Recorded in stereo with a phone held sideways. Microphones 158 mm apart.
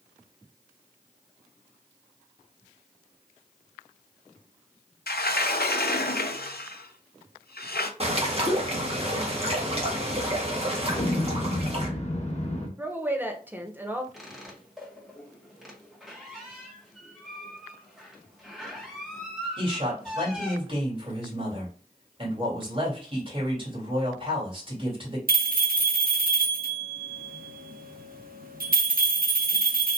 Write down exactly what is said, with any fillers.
Throw away that tint and I'll... He shot plenty of game for his mother, and what was left he carried to the royal palace to give to the...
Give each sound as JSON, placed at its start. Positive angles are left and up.
{"t": 5.1, "sound": "a sliding door", "side_deg": 80, "distance_m": 0.5}
{"t": 8.0, "sound": "a bird", "side_deg": -40, "distance_m": 1.2}
{"t": 10.9, "sound": "an explosion", "side_deg": 45, "distance_m": 0.7}
{"t": 12.8, "sound": "a woman speaking", "side_deg": -15, "distance_m": 0.7}
{"t": 14.1, "sound": "a squeak", "side_deg": 0, "distance_m": 1.2}
{"t": 19.6, "sound": "a man speaking", "side_deg": -35, "distance_m": 2.0}
{"t": 25.3, "sound": "a bell", "side_deg": -65, "distance_m": 0.6}